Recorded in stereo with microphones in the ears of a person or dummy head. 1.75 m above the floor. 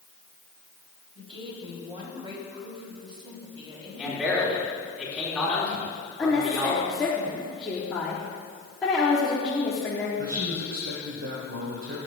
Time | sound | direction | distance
1.1 | a woman speaking | 25° right (ahead or behind) | 3 m
4.0 | a man speaking | 5° left (ahead or behind) | 3.5 m
6.2 | a woman speaking | 5° left (ahead or behind) | 0.9 m
10.2 | a man speaking | 75° right (ahead or behind) | 1.3 m